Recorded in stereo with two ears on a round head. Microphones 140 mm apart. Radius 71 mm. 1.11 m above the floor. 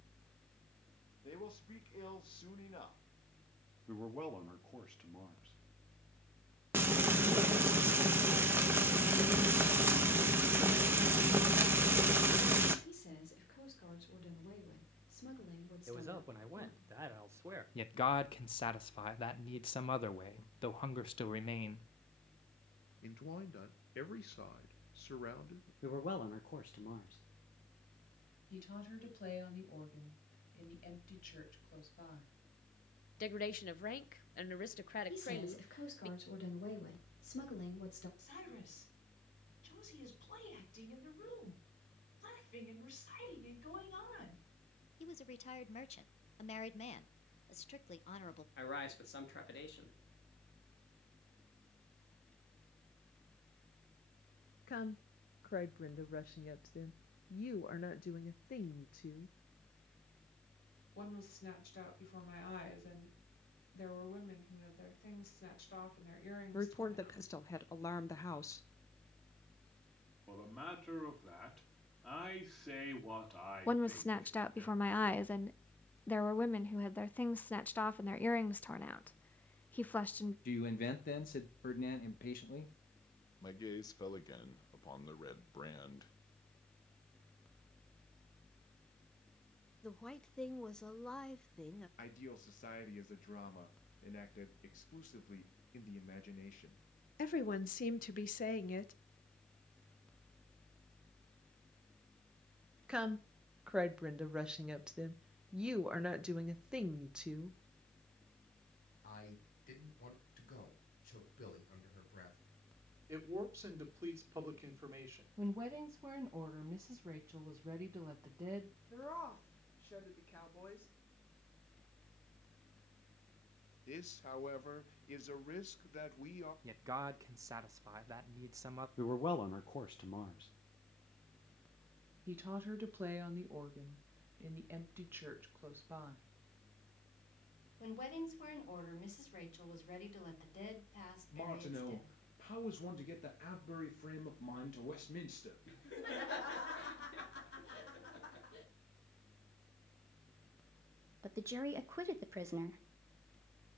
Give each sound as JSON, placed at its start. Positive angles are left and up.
{"t": 1.2, "sound": "a man speaking", "side_deg": 30, "distance_m": 1.9}
{"t": 3.9, "sound": "a man speaking", "side_deg": 5, "distance_m": 1.2}
{"t": 6.7, "sound": "frying", "side_deg": -15, "distance_m": 1.0}
{"t": 12.8, "sound": "a woman speaking", "side_deg": 70, "distance_m": 3.5}
{"t": 15.9, "sound": "a man speaking", "side_deg": -15, "distance_m": 0.9}
{"t": 17.8, "sound": "a man speaking", "side_deg": 35, "distance_m": 0.6}
{"t": 23.0, "sound": "a man speaking", "side_deg": 70, "distance_m": 0.7}
{"t": 25.8, "sound": "a man speaking", "side_deg": 55, "distance_m": 0.9}
{"t": 28.5, "sound": "a woman speaking", "side_deg": 65, "distance_m": 4.0}
{"t": 33.2, "sound": "a woman speaking", "side_deg": 55, "distance_m": 0.7}
{"t": 35.1, "sound": "a woman speaking", "side_deg": 85, "distance_m": 4.0}
{"t": 38.2, "sound": "a woman speaking", "side_deg": 50, "distance_m": 6.0}
{"t": 45.0, "sound": "a woman speaking", "side_deg": 45, "distance_m": 0.8}
{"t": 48.6, "sound": "a man speaking", "side_deg": 80, "distance_m": 1.5}
{"t": 54.7, "sound": "a woman speaking", "side_deg": 60, "distance_m": 0.5}
{"t": 61.0, "sound": "a woman speaking", "side_deg": 65, "distance_m": 4.0}
{"t": 66.5, "sound": "a woman speaking", "side_deg": 20, "distance_m": 0.5}
{"t": 70.3, "sound": "a man speaking", "side_deg": 0, "distance_m": 2.5}
{"t": 73.7, "sound": "a woman speaking", "side_deg": 10, "distance_m": 0.6}
{"t": 80.5, "sound": "a man speaking", "side_deg": 55, "distance_m": 0.8}
{"t": 83.4, "sound": "a man speaking", "side_deg": 25, "distance_m": 0.8}
{"t": 89.8, "sound": "a woman speaking", "side_deg": 5, "distance_m": 0.6}
{"t": 92.0, "sound": "a man speaking", "side_deg": 50, "distance_m": 1.2}
{"t": 97.2, "sound": "a woman speaking", "side_deg": 55, "distance_m": 0.9}
{"t": 102.9, "sound": "a woman speaking", "side_deg": -5, "distance_m": 1.0}
{"t": 109.0, "sound": "a man speaking", "side_deg": 60, "distance_m": 4.0}
{"t": 113.1, "sound": "a man speaking", "side_deg": -20, "distance_m": 2.0}
{"t": 115.4, "sound": "a woman speaking", "side_deg": -20, "distance_m": 1.2}
{"t": 118.9, "sound": "a woman speaking", "side_deg": 15, "distance_m": 2.5}
{"t": 123.9, "sound": "a man speaking", "side_deg": 45, "distance_m": 0.8}
{"t": 126.6, "sound": "a man speaking", "side_deg": -20, "distance_m": 0.6}
{"t": 129.0, "sound": "a man speaking", "side_deg": 30, "distance_m": 0.7}
{"t": 132.3, "sound": "a woman speaking", "side_deg": -15, "distance_m": 1.4}
{"t": 137.8, "sound": "a woman speaking", "side_deg": 55, "distance_m": 3.5}
{"t": 141.3, "sound": "a man speaking", "side_deg": 55, "distance_m": 1.5}
{"t": 145.7, "sound": "laughter", "side_deg": 75, "distance_m": 2.5}
{"t": 151.2, "sound": "a woman speaking", "side_deg": -15, "distance_m": 1.0}